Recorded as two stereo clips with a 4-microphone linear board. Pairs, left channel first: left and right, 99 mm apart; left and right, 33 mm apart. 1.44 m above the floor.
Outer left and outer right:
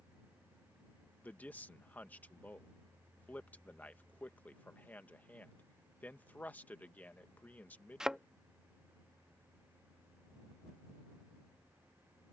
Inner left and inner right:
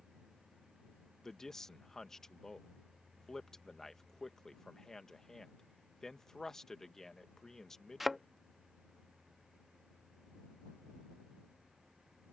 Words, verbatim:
The Disan hunched low, flipped the knife quickly from hand to hand, then thrust it again at Brienne's midriff.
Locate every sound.
1.2 s a man speaking: 15° left (ahead or behind)
8.0 s a thud: 5° right (ahead or behind)